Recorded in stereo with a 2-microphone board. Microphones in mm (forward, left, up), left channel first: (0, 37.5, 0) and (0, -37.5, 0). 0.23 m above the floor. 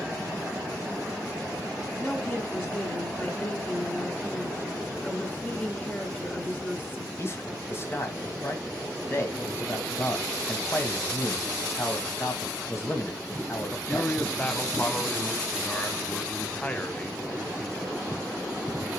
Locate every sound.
2.0 s a woman speaking: 20° left (ahead or behind), 2 m
7.2 s a man speaking: 35° left (ahead or behind), 1.9 m
13.7 s a man speaking: 20° left (ahead or behind), 1.1 m